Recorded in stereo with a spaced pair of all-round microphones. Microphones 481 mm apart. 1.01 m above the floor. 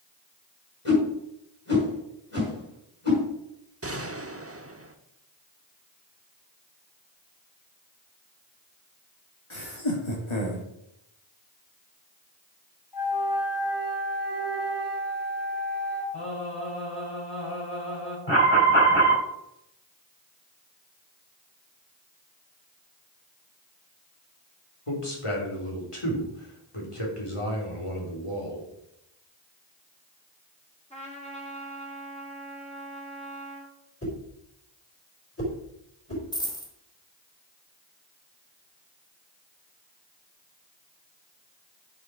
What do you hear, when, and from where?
0.8 s a whoosh: 85° left, 5.5 m
3.8 s a gunshot: 25° right (ahead or behind), 0.9 m
9.5 s laughter: 65° left (ahead or behind), 1.9 m
12.9 s a flute: 45° left (ahead or behind), 4.5 m
16.1 s singing: 50° left (ahead or behind), 6 m
18.3 s an alarm: 60° left (ahead or behind), 5.5 m
24.9 s a man speaking: 80° left, 3.5 m
30.9 s a trumpet: 15° left (ahead or behind), 2.5 m
34.0 s a whoosh: 25° left (ahead or behind), 3.5 m
36.3 s a dropped coin: 10° left (ahead or behind), 2.5 m